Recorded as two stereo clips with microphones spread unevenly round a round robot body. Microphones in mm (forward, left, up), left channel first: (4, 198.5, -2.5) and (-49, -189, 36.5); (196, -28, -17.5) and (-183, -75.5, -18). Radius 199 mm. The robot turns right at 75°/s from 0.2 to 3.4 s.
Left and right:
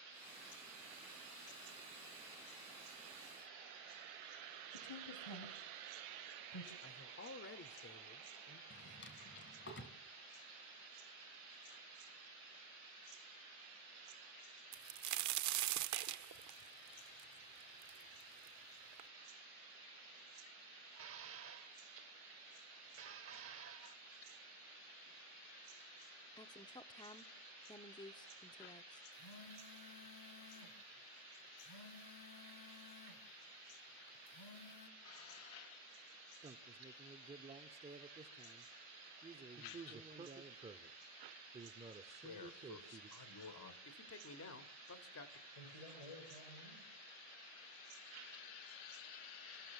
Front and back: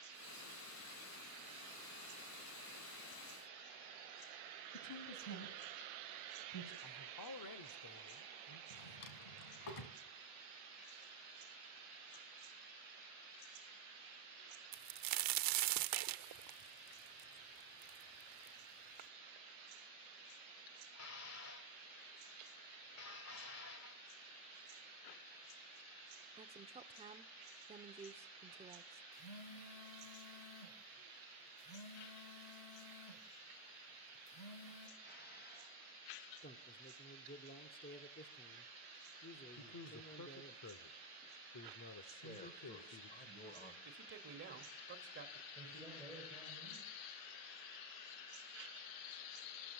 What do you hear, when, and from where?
4.7 s a woman speaking: 55° left, 2.5 m
6.8 s a man speaking: 35° left, 1.1 m
8.7 s a drawer: 20° left, 2.5 m
14.7 s a crack: 145° right, 0.7 m
20.9 s dishes clattering: 40° right, 1.5 m
26.4 s a woman speaking: 135° left, 0.8 m
29.1 s a phone buzzing: 45° left, 2.5 m
35.0 s dishes clattering: 75° left, 4.5 m
36.4 s a man speaking: 30° right, 1.4 m
39.6 s a man speaking: 25° right, 1.0 m
42.1 s a man speaking: 75° left, 2 m
43.8 s a man speaking: 130° left, 1.6 m
45.5 s a man speaking: 85° left, 9.5 m